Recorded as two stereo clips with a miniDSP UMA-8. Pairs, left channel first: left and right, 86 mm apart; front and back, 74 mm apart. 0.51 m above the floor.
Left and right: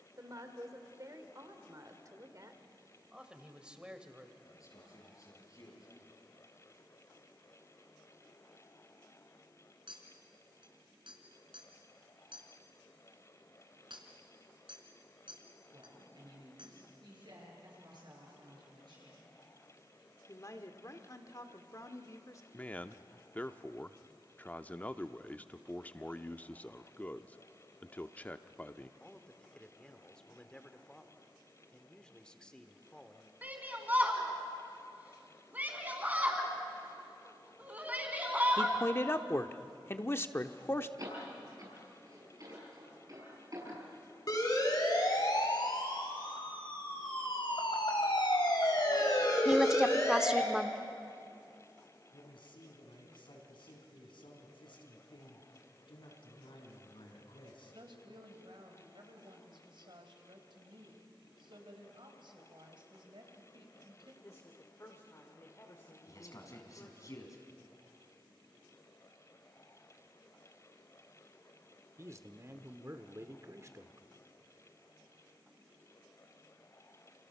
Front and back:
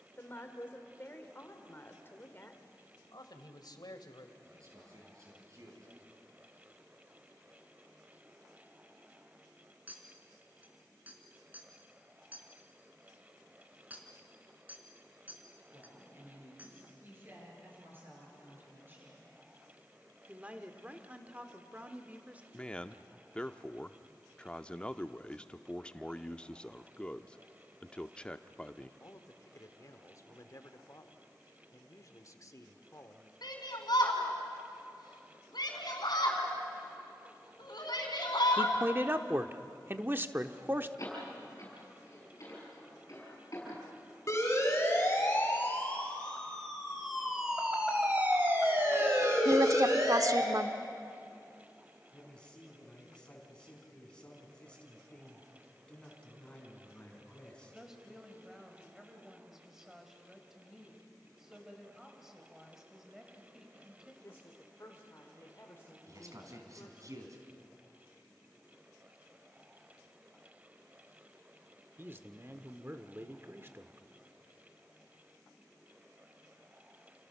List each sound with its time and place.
0.2 s a woman speaking: 55° right, 2.0 m
3.1 s a man speaking: 10° right, 2 m
4.4 s a man speaking: 135° left, 9 m
9.9 s a clink: 110° right, 3 m
15.7 s a woman speaking: 120° right, 9.5 m
20.3 s a woman speaking: 120° left, 1.5 m
22.5 s a man speaking: 50° left, 0.7 m
29.0 s a man speaking: 15° left, 1.3 m
33.4 s a shout: 20° right, 4.5 m
38.6 s a man speaking: 135° left, 0.9 m
41.0 s a door slam: 45° right, 7.5 m
44.3 s a siren: 50° left, 5 m; by 50.5 s 145° left, 5 m
49.5 s a woman speaking: 170° right, 1.0 m
52.1 s a man speaking: 75° left, 5 m
57.7 s a woman speaking: 95° right, 3 m
64.2 s a woman speaking: 45° left, 1.9 m
66.1 s a man speaking: 140° left, 3.5 m
72.0 s a man speaking: 130° right, 1.2 m